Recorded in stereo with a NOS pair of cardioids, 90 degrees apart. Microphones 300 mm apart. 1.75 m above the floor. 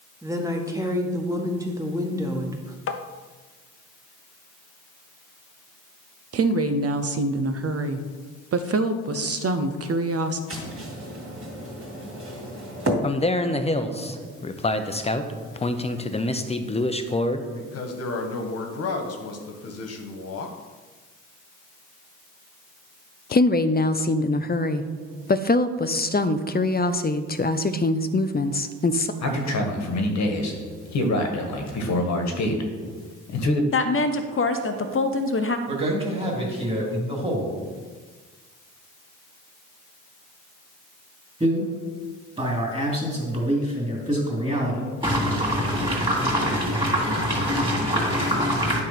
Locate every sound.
0.2 s a woman speaking: 10° right, 1.5 m
2.9 s tapping: 45° left, 0.9 m
6.3 s a woman speaking: 55° right, 0.7 m
10.5 s tapping: 45° right, 2.5 m
13.0 s a man speaking: 20° left, 0.8 m
17.5 s a man speaking: 55° left, 1.6 m
23.3 s a woman speaking: 30° left, 0.5 m
29.2 s a man speaking: 65° left, 1.6 m
33.7 s a woman speaking: 45° left, 0.6 m
35.7 s a man speaking: 20° right, 2.5 m
41.4 s a man speaking: 20° right, 3 m
45.0 s boiling: 15° right, 2.5 m